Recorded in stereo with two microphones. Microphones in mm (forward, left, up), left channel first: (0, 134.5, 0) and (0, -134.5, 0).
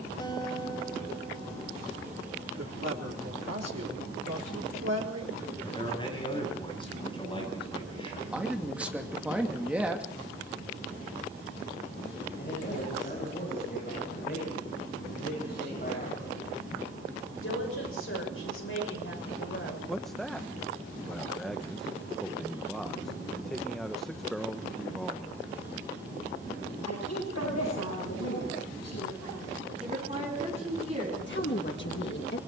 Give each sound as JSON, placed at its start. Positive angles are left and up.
{"t": 0.2, "sound": "a guitar", "side_deg": 15, "distance_m": 4.5}
{"t": 2.6, "sound": "a man speaking", "side_deg": -80, "distance_m": 3.5}
{"t": 5.6, "sound": "a man speaking", "side_deg": 20, "distance_m": 9.0}
{"t": 8.3, "sound": "a man speaking", "side_deg": -5, "distance_m": 2.5}
{"t": 12.4, "sound": "a man speaking", "side_deg": 40, "distance_m": 8.5}
{"t": 17.4, "sound": "a woman speaking", "side_deg": 55, "distance_m": 7.0}
{"t": 19.9, "sound": "a man speaking", "side_deg": 0, "distance_m": 1.0}
{"t": 26.9, "sound": "a woman speaking", "side_deg": 90, "distance_m": 10.0}
{"t": 29.8, "sound": "a woman speaking", "side_deg": -25, "distance_m": 8.5}
{"t": 31.3, "sound": "a woman speaking", "side_deg": 45, "distance_m": 1.5}